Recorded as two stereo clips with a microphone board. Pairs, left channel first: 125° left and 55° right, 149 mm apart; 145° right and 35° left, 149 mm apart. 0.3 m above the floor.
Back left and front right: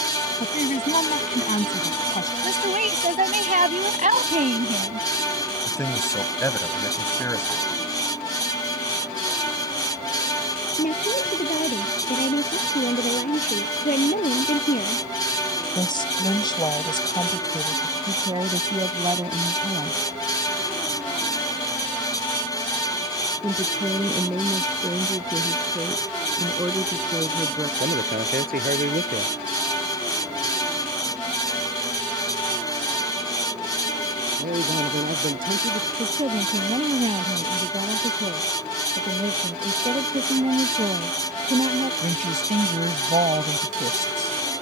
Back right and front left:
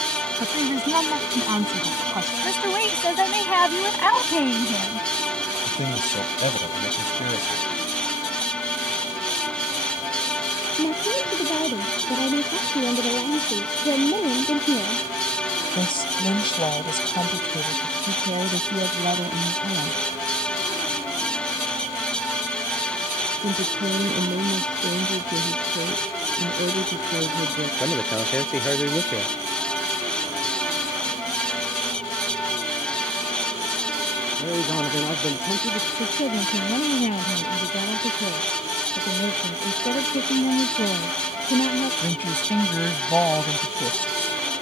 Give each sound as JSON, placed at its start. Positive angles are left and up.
{"t": 0.4, "sound": "a woman speaking", "azimuth_deg": 100}
{"t": 2.4, "sound": "a woman speaking", "azimuth_deg": -70}
{"t": 5.7, "sound": "a man speaking", "azimuth_deg": -170}
{"t": 10.8, "sound": "a woman speaking", "azimuth_deg": 150}
{"t": 15.7, "sound": "a woman speaking", "azimuth_deg": 170}
{"t": 18.1, "sound": "a woman speaking", "azimuth_deg": 0}
{"t": 23.4, "sound": "a woman speaking", "azimuth_deg": 10}
{"t": 27.8, "sound": "a man speaking", "azimuth_deg": -65}
{"t": 34.4, "sound": "a man speaking", "azimuth_deg": -70}
{"t": 36.0, "sound": "a woman speaking", "azimuth_deg": -105}
{"t": 42.0, "sound": "a woman speaking", "azimuth_deg": -70}